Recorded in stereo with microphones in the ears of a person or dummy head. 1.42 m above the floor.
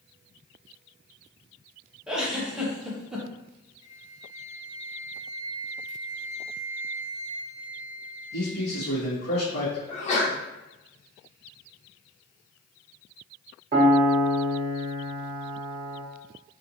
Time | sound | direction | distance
2.1 | a giggle | 5° right (ahead or behind) | 0.7 m
3.8 | a flute | 20° right (ahead or behind) | 1.5 m
8.3 | a man speaking | 60° left (ahead or behind) | 1.7 m
9.9 | a sneeze | 40° left (ahead or behind) | 1.4 m
13.7 | a piano | 40° right (ahead or behind) | 1.2 m